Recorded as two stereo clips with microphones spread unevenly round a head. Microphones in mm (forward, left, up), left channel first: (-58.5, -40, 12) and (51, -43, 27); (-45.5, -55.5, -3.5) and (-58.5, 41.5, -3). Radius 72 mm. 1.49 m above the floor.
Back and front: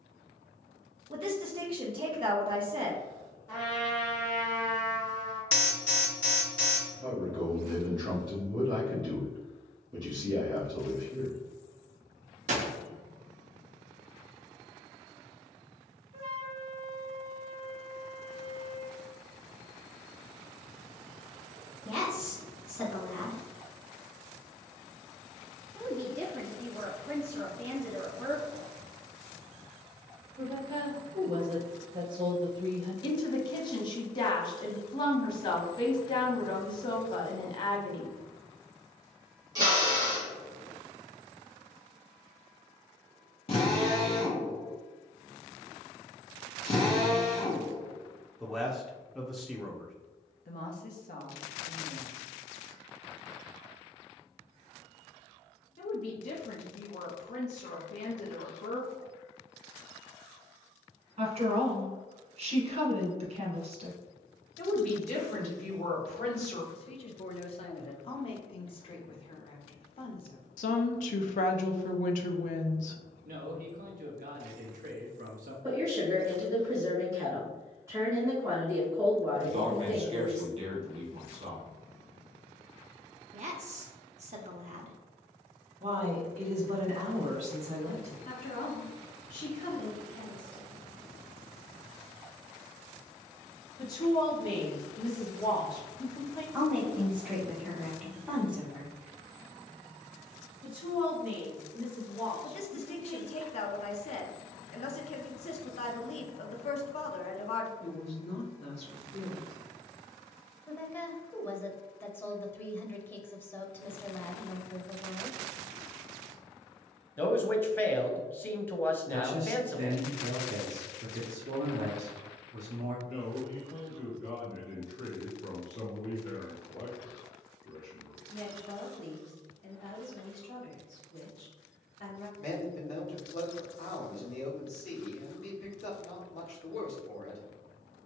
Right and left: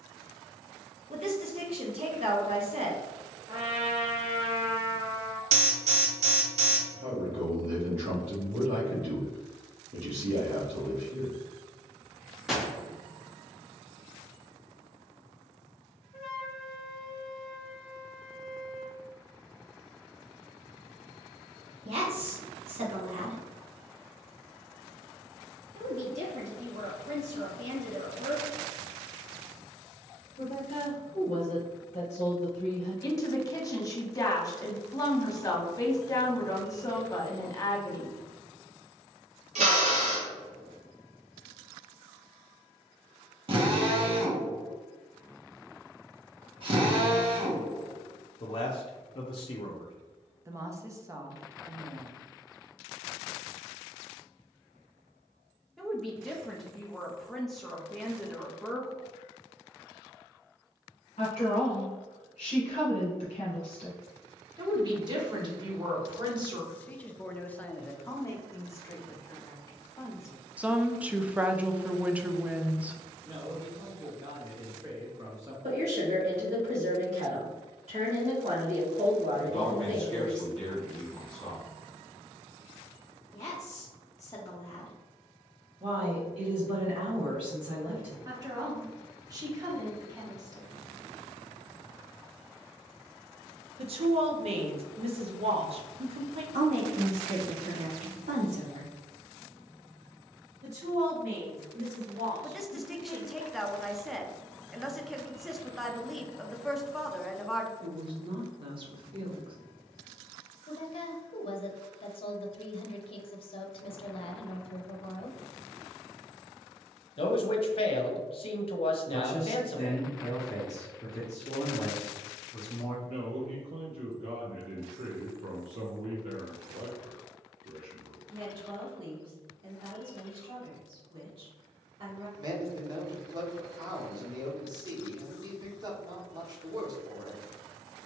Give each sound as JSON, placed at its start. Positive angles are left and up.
{"t": 1.1, "sound": "a woman speaking", "azimuth_deg": 50, "distance_m": 0.8}
{"t": 3.5, "sound": "a trumpet", "azimuth_deg": 105, "distance_m": 1.7}
{"t": 5.5, "sound": "an alarm", "azimuth_deg": 95, "distance_m": 1.0}
{"t": 6.9, "sound": "a man speaking", "azimuth_deg": 60, "distance_m": 1.2}
{"t": 12.5, "sound": "a gunshot", "azimuth_deg": 10, "distance_m": 0.7}
{"t": 16.1, "sound": "a flute", "azimuth_deg": -20, "distance_m": 1.0}
{"t": 21.9, "sound": "a woman speaking", "azimuth_deg": 100, "distance_m": 1.3}
{"t": 25.8, "sound": "a woman speaking", "azimuth_deg": 95, "distance_m": 1.7}
{"t": 30.4, "sound": "a woman speaking", "azimuth_deg": -45, "distance_m": 0.8}
{"t": 33.0, "sound": "a woman speaking", "azimuth_deg": -135, "distance_m": 1.1}
{"t": 39.5, "sound": "a drill", "azimuth_deg": 65, "distance_m": 0.9}
{"t": 43.5, "sound": "a drill", "azimuth_deg": 125, "distance_m": 1.2}
{"t": 48.4, "sound": "a man speaking", "azimuth_deg": -85, "distance_m": 0.5}
{"t": 50.5, "sound": "a woman speaking", "azimuth_deg": 155, "distance_m": 0.8}
{"t": 55.8, "sound": "a woman speaking", "azimuth_deg": -170, "distance_m": 0.6}
{"t": 61.2, "sound": "a woman speaking", "azimuth_deg": -25, "distance_m": 1.4}
{"t": 64.6, "sound": "a woman speaking", "azimuth_deg": 140, "distance_m": 1.3}
{"t": 66.7, "sound": "a man speaking", "azimuth_deg": -155, "distance_m": 0.6}
{"t": 68.0, "sound": "a woman speaking", "azimuth_deg": -145, "distance_m": 0.8}
{"t": 70.6, "sound": "a woman speaking", "azimuth_deg": 170, "distance_m": 0.5}
{"t": 73.2, "sound": "a man speaking", "azimuth_deg": 30, "distance_m": 0.8}
{"t": 75.6, "sound": "a woman speaking", "azimuth_deg": 65, "distance_m": 1.9}
{"t": 79.4, "sound": "a man speaking", "azimuth_deg": -20, "distance_m": 1.5}
{"t": 83.3, "sound": "a woman speaking", "azimuth_deg": -15, "distance_m": 0.6}
{"t": 85.8, "sound": "a woman speaking", "azimuth_deg": 40, "distance_m": 1.5}
{"t": 88.2, "sound": "a woman speaking", "azimuth_deg": 150, "distance_m": 1.5}
{"t": 93.8, "sound": "a woman speaking", "azimuth_deg": 115, "distance_m": 0.7}
{"t": 96.5, "sound": "a woman speaking", "azimuth_deg": 85, "distance_m": 1.2}
{"t": 100.6, "sound": "a woman speaking", "azimuth_deg": 75, "distance_m": 1.6}
{"t": 102.4, "sound": "a woman speaking", "azimuth_deg": -175, "distance_m": 0.8}
{"t": 107.8, "sound": "a woman speaking", "azimuth_deg": 130, "distance_m": 1.1}
{"t": 110.7, "sound": "a woman speaking", "azimuth_deg": -110, "distance_m": 0.7}
{"t": 117.2, "sound": "a man speaking", "azimuth_deg": -110, "distance_m": 0.8}
{"t": 119.1, "sound": "a man speaking", "azimuth_deg": -15, "distance_m": 0.6}
{"t": 123.0, "sound": "a man speaking", "azimuth_deg": 110, "distance_m": 0.7}
{"t": 128.3, "sound": "a woman speaking", "azimuth_deg": 125, "distance_m": 1.6}
{"t": 132.4, "sound": "a man speaking", "azimuth_deg": 145, "distance_m": 1.2}